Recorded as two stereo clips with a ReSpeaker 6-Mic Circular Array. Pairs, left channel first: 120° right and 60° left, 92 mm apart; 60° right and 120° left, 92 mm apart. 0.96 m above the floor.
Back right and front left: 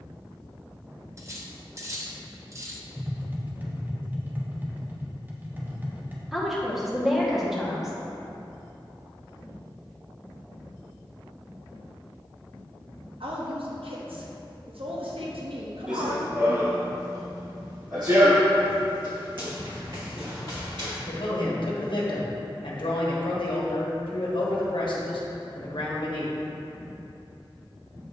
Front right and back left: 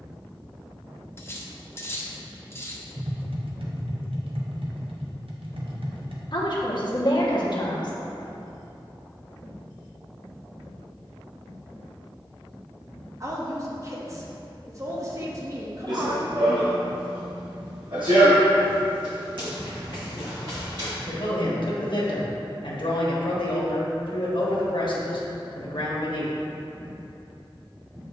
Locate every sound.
1.2 s cutlery clinking: 5° left, 0.7 m
3.0 s tapping: 130° left, 0.9 m
6.3 s a woman speaking: 25° right, 1.3 m
13.2 s a woman speaking: 65° left, 0.9 m
15.9 s running footsteps: 140° left, 1.6 m; by 20.9 s 85° left, 4.5 m
21.0 s a man speaking: 90° right, 1.2 m